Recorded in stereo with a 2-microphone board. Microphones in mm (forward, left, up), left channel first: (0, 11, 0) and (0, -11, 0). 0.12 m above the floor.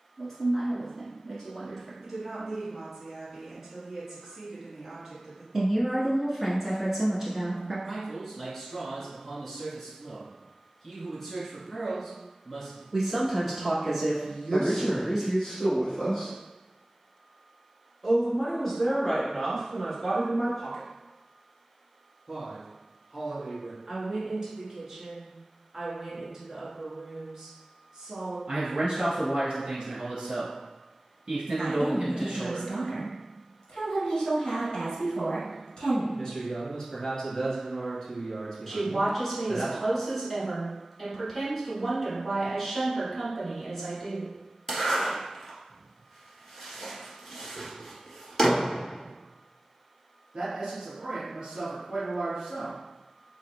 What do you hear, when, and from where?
0.2 s a woman speaking: 5° left (ahead or behind), 1.2 m
2.0 s a woman speaking: 20° right (ahead or behind), 1.6 m
5.5 s a woman speaking: 15° right (ahead or behind), 1.1 m
7.8 s a man speaking: 15° left (ahead or behind), 1.1 m
12.9 s a man speaking: 10° right (ahead or behind), 1.1 m
14.2 s a man speaking: 10° left (ahead or behind), 1.8 m
18.0 s a woman speaking: 15° left (ahead or behind), 1.3 m
22.3 s a man speaking: 10° right (ahead or behind), 1.4 m
23.9 s a woman speaking: 25° right (ahead or behind), 1.3 m
28.5 s a man speaking: 45° right (ahead or behind), 1.7 m
31.6 s a woman speaking: 40° left (ahead or behind), 1.7 m
36.1 s a man speaking: 30° left (ahead or behind), 1.2 m
38.7 s a woman speaking: 5° left (ahead or behind), 1.3 m
44.7 s a zipper: 10° left (ahead or behind), 1.2 m
50.3 s a man speaking: 35° right (ahead or behind), 1.7 m